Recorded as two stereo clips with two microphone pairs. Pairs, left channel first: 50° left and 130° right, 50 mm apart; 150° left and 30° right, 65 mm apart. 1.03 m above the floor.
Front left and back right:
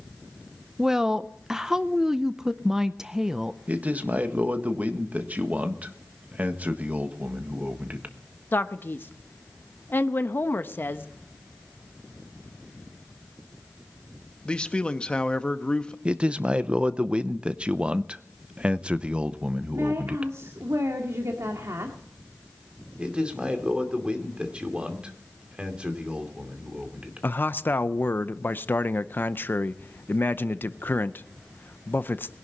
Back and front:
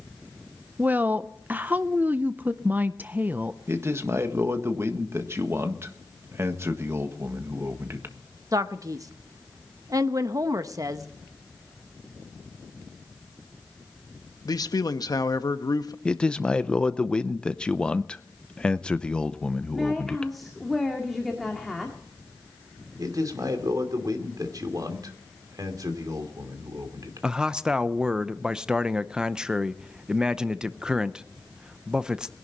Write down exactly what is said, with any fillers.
Well, how will you put my tail? It is my lord the wind that you want, answered the old woman who opened it. Socrates, and when Homer says... These feelings, however, grew... It is my lord the wind that you want, answered the old woman who May opened I ask, it. Where did you get that hat? It is my lord the wind that you want, answered the old woman who opened it. A hostile word by starting a contrary imaginative current buffets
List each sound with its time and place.
0.8 s a woman speaking: 65° right, 0.5 m
3.7 s a man speaking: 75° right, 1.5 m
8.5 s a man speaking: 5° left, 1.0 m
14.4 s a man speaking: 125° left, 0.9 m
16.1 s a man speaking: 160° right, 0.6 m
19.7 s a woman speaking: 120° right, 2.0 m
23.0 s a man speaking: 60° right, 2.5 m
27.2 s a man speaking: 45° left, 0.7 m